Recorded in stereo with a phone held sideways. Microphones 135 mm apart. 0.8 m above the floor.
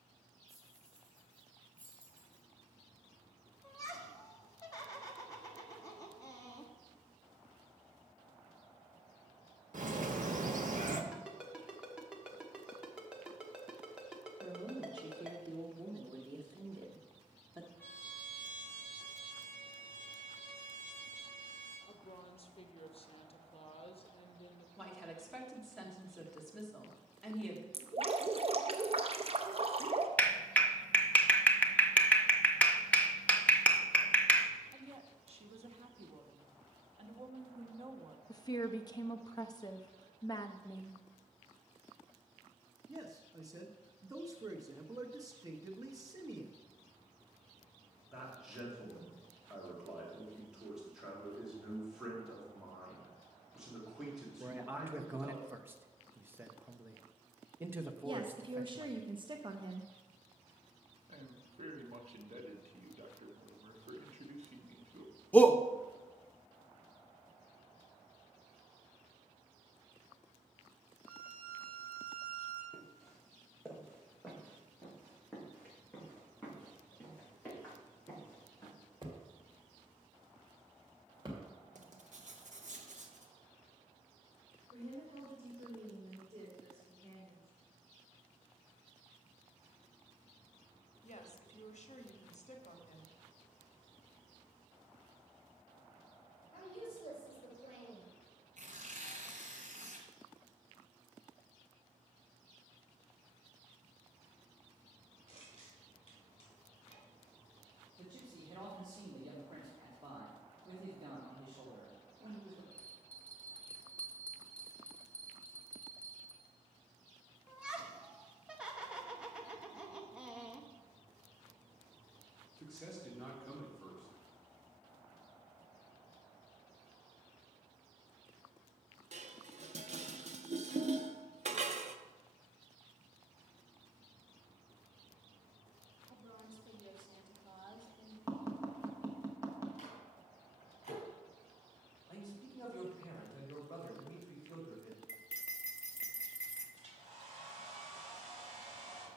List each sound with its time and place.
0.5 s keys jangling: centre (ahead or behind), 2.5 m; by 2.4 s 20° left (ahead or behind), 4 m
3.6 s laughter: 25° left (ahead or behind), 1.7 m
9.7 s a bird: 75° right (ahead or behind), 0.9 m
11.1 s a ringtone: 5° right (ahead or behind), 1.3 m
14.4 s a woman speaking: 30° right (ahead or behind), 1.2 m
17.8 s a trumpet: 15° left (ahead or behind), 3.5 m
21.9 s a woman speaking: 45° left (ahead or behind), 0.8 m
24.8 s a woman speaking: centre (ahead or behind), 1.9 m
27.7 s dripping: 45° right (ahead or behind), 0.6 m
30.2 s a clap: 10° left (ahead or behind), 0.6 m
34.7 s a woman speaking: 50° right (ahead or behind), 1.0 m
38.3 s a woman speaking: 30° left (ahead or behind), 0.6 m
42.9 s a man speaking: 25° right (ahead or behind), 0.8 m
48.1 s a man speaking: 5° right (ahead or behind), 2 m
54.4 s a man speaking: 15° right (ahead or behind), 0.7 m
58.0 s a woman speaking: 35° right (ahead or behind), 0.6 m
61.1 s a man speaking: 55° right (ahead or behind), 1.3 m
65.3 s a shout: 10° left (ahead or behind), 0.6 m
71.0 s a violin: 50° left (ahead or behind), 2.5 m
72.7 s footsteps: centre (ahead or behind), 2.5 m; by 78.7 s 15° left (ahead or behind), 5.5 m
79.0 s hammering: 35° right (ahead or behind), 2 m
81.8 s writing: 60° right (ahead or behind), 1.0 m
84.7 s a woman speaking: 50° right (ahead or behind), 2.5 m
91.0 s a woman speaking: 60° left (ahead or behind), 1.2 m
96.5 s a woman speaking: 45° left (ahead or behind), 3.5 m
98.6 s tearing paper: 65° right (ahead or behind), 2 m
105.3 s crushing: 50° left (ahead or behind), 3.5 m
108.0 s a man speaking: 30° right (ahead or behind), 1.8 m
112.7 s a bell: 10° left (ahead or behind), 1.2 m
117.5 s laughter: 5° right (ahead or behind), 1.0 m
122.6 s a man speaking: centre (ahead or behind), 1.7 m
129.1 s dishes clattering: 55° right (ahead or behind), 0.6 m
136.1 s a woman speaking: 35° right (ahead or behind), 1.7 m
138.3 s tapping: 20° right (ahead or behind), 1.0 m
139.8 s a microwave: 55° left (ahead or behind), 4 m
142.1 s a man speaking: 30° left (ahead or behind), 3 m
145.1 s cutlery clinking: 60° left (ahead or behind), 0.8 m
146.8 s a hair dryer: 60° right (ahead or behind), 2.5 m